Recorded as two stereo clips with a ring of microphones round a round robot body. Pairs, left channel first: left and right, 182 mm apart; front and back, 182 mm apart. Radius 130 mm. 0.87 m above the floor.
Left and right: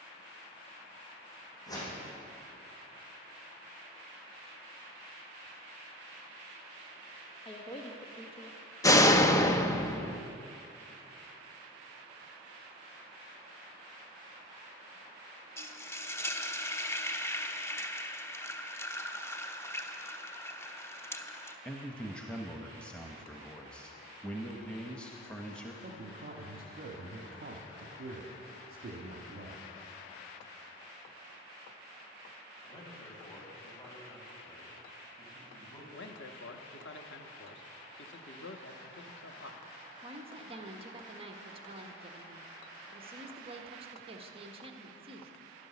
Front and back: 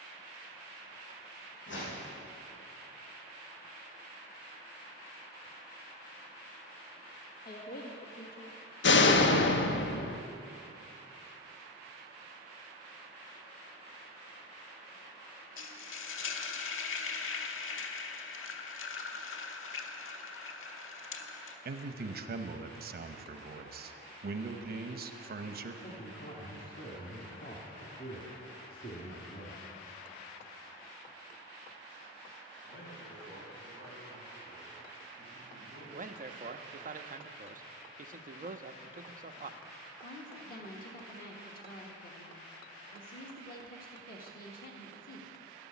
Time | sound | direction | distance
1.7 | a whoosh | 20° left | 6.5 m
7.5 | a woman speaking | 30° left | 1.4 m
8.8 | a door slam | 15° left | 1.1 m
15.6 | frying | 15° left | 1.2 m
21.6 | a man speaking | 175° left | 1.0 m
25.8 | a man speaking | 55° right | 1.7 m
32.7 | a man speaking | 20° left | 4.5 m
35.9 | a man speaking | 130° left | 0.9 m
40.0 | a woman speaking | 35° right | 1.4 m